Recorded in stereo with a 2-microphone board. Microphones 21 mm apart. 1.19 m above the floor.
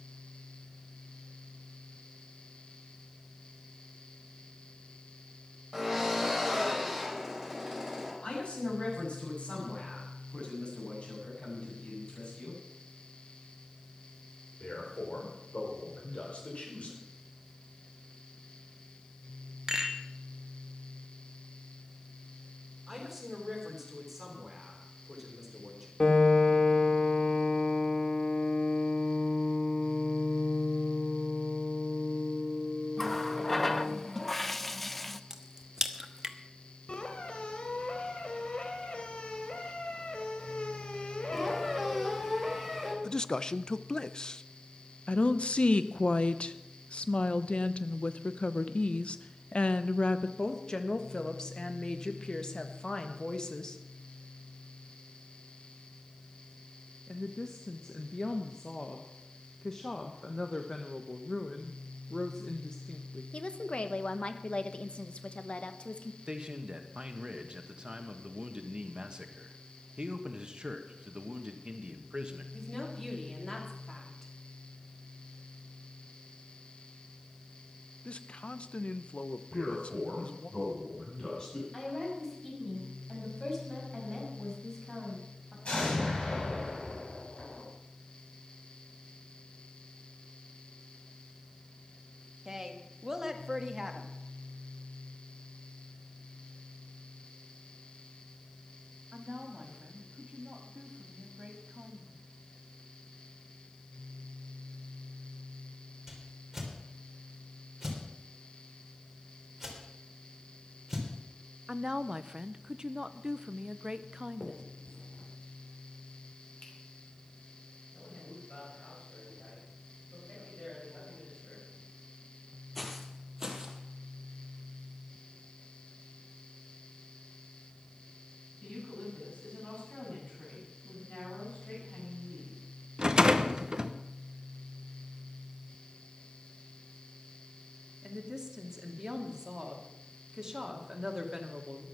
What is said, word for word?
I have seen a reference to it somewhere, put in Mister Whitechoker, coming to the Eden's rescue. Therefore, the woman does the choosing. I have seen a reference to it somewhere, put in Mister Whitechoker. Discussion took place. I don't see quite, smiled Danton with recovered ease, and rapid. Both General Phillips and Major Pierce have fine voices. In the distance and beyond the Zog, Kishov, another venerable ruin, rose indistinctly. He listened gravely while Mike related the incidents which had led up to his... Stationed at Pine Ridge at the time of the Wounded Knee massacre, he opened his church to the wounded Indian prisoner. He's no beauty, and that's a fact. This constant inflow of spirits. Therefore, the woman does it. I arrived this evening, and the first man I met was this calendar. Hey, we'll let Ferdy have him. And now, my friend, could you not do for me a great kindness? And now, my friend, could you not do for me a great kindness? In the distance and beyond the Zog, Kishov, another venerable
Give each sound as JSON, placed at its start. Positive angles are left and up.
{"t": 5.7, "sound": "a drill", "side_deg": 5, "distance_m": 5.5}
{"t": 8.2, "sound": "a man speaking", "side_deg": 55, "distance_m": 7.5}
{"t": 14.6, "sound": "a man speaking", "side_deg": 80, "distance_m": 5.0}
{"t": 19.7, "sound": "a rattle", "side_deg": -20, "distance_m": 1.3}
{"t": 22.9, "sound": "a man speaking", "side_deg": -20, "distance_m": 3.5}
{"t": 26.0, "sound": "a piano", "side_deg": 40, "distance_m": 1.7}
{"t": 33.0, "sound": "a running tap", "side_deg": 0, "distance_m": 0.7}
{"t": 35.3, "sound": "a crack", "side_deg": -35, "distance_m": 1.0}
{"t": 36.9, "sound": "a squeak", "side_deg": 60, "distance_m": 1.7}
{"t": 41.3, "sound": "a squeak", "side_deg": 0, "distance_m": 4.0}
{"t": 43.0, "sound": "a man speaking", "side_deg": 45, "distance_m": 0.5}
{"t": 45.1, "sound": "a woman speaking", "side_deg": 70, "distance_m": 0.8}
{"t": 50.4, "sound": "a woman speaking", "side_deg": 45, "distance_m": 1.5}
{"t": 57.1, "sound": "a woman speaking", "side_deg": 40, "distance_m": 1.1}
{"t": 63.3, "sound": "a woman speaking", "side_deg": 70, "distance_m": 1.1}
{"t": 66.3, "sound": "a man speaking", "side_deg": -55, "distance_m": 1.5}
{"t": 72.5, "sound": "a woman speaking", "side_deg": 5, "distance_m": 3.5}
{"t": 78.0, "sound": "a man speaking", "side_deg": 65, "distance_m": 0.8}
{"t": 79.5, "sound": "a man speaking", "side_deg": 50, "distance_m": 7.5}
{"t": 81.7, "sound": "a woman speaking", "side_deg": 25, "distance_m": 6.5}
{"t": 85.7, "sound": "an explosion", "side_deg": 75, "distance_m": 7.5}
{"t": 92.5, "sound": "a woman speaking", "side_deg": -30, "distance_m": 1.6}
{"t": 99.1, "sound": "a woman speaking", "side_deg": -65, "distance_m": 2.5}
{"t": 106.1, "sound": "a whoosh", "side_deg": -5, "distance_m": 3.5}
{"t": 111.7, "sound": "a woman speaking", "side_deg": -35, "distance_m": 0.7}
{"t": 114.4, "sound": "a finger snap", "side_deg": 25, "distance_m": 3.5}
{"t": 117.9, "sound": "a man speaking", "side_deg": 60, "distance_m": 5.0}
{"t": 122.8, "sound": "footsteps", "side_deg": 0, "distance_m": 1.9}
{"t": 128.6, "sound": "a woman speaking", "side_deg": 55, "distance_m": 10.0}
{"t": 133.0, "sound": "a rattle", "side_deg": -35, "distance_m": 0.9}
{"t": 138.0, "sound": "a woman speaking", "side_deg": -40, "distance_m": 2.0}